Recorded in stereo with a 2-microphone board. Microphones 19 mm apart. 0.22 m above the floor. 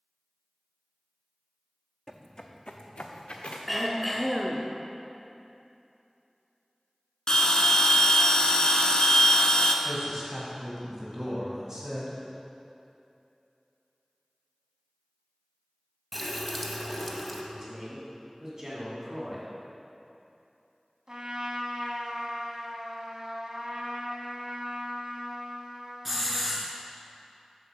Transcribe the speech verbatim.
Hostess half opened the door and said, "It's me, with General Croy."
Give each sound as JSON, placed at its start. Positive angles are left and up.
{"t": 2.1, "sound": "footsteps", "side_deg": 10, "distance_m": 0.6}
{"t": 3.7, "sound": "throat clearing", "side_deg": -5, "distance_m": 0.9}
{"t": 7.3, "sound": "a bell", "side_deg": 55, "distance_m": 0.6}
{"t": 9.8, "sound": "a man speaking", "side_deg": -25, "distance_m": 1.3}
{"t": 16.1, "sound": "a running tap", "side_deg": 0, "distance_m": 0.7}
{"t": 17.5, "sound": "a man speaking", "side_deg": -30, "distance_m": 1.8}
{"t": 21.1, "sound": "a trumpet", "side_deg": -45, "distance_m": 0.8}
{"t": 26.1, "sound": "a hiss", "side_deg": -5, "distance_m": 1.8}